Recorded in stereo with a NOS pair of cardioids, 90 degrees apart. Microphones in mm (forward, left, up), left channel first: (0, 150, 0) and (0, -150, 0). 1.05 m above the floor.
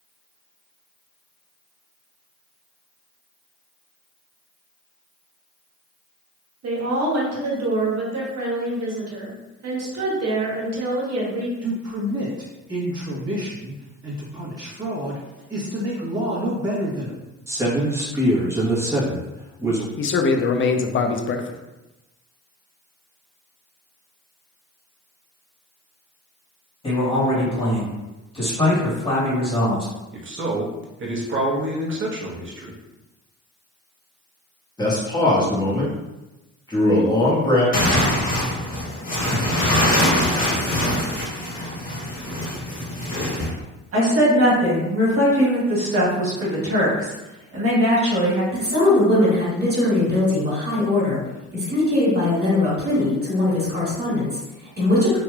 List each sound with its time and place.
6.6 s a woman speaking: 55° right, 1.2 m
11.6 s a man speaking: 15° right, 1.2 m
17.5 s a man speaking: 10° right, 1.2 m
20.0 s a man speaking: 40° left, 0.5 m
26.8 s a man speaking: 20° left, 1.8 m
30.1 s a man speaking: 40° right, 0.9 m
34.8 s a man speaking: 15° left, 1.3 m
37.7 s tearing paper: 25° left, 1.7 m
43.9 s a woman speaking: 50° right, 1.6 m
48.5 s a woman speaking: 35° right, 2.0 m